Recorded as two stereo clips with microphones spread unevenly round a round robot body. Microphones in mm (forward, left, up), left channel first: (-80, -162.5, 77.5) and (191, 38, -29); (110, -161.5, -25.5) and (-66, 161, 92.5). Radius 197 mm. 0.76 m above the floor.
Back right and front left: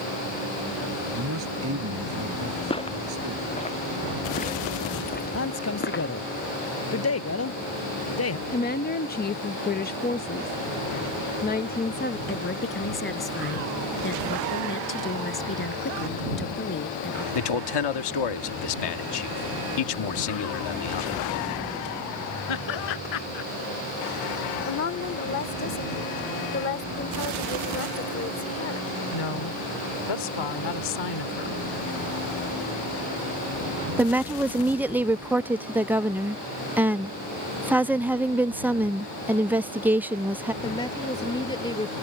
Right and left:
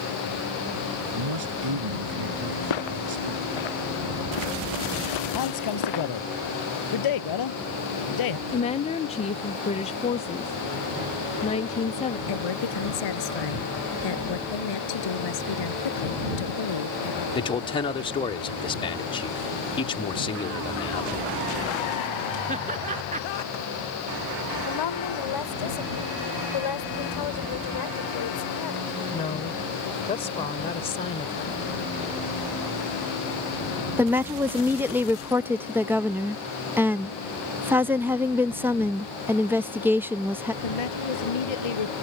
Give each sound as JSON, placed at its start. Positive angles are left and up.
{"t": 1.1, "sound": "a man speaking", "azimuth_deg": 90}
{"t": 2.7, "sound": "footsteps", "azimuth_deg": -70}
{"t": 5.3, "sound": "a man speaking", "azimuth_deg": -95}
{"t": 8.5, "sound": "a woman speaking", "azimuth_deg": -70}
{"t": 12.3, "sound": "a woman speaking", "azimuth_deg": -85}
{"t": 17.4, "sound": "a man speaking", "azimuth_deg": -130}
{"t": 22.5, "sound": "laughter", "azimuth_deg": -170}
{"t": 24.7, "sound": "a woman speaking", "azimuth_deg": -90}
{"t": 29.1, "sound": "a woman speaking", "azimuth_deg": -135}
{"t": 34.0, "sound": "a woman speaking", "azimuth_deg": 0}
{"t": 40.6, "sound": "a woman speaking", "azimuth_deg": -65}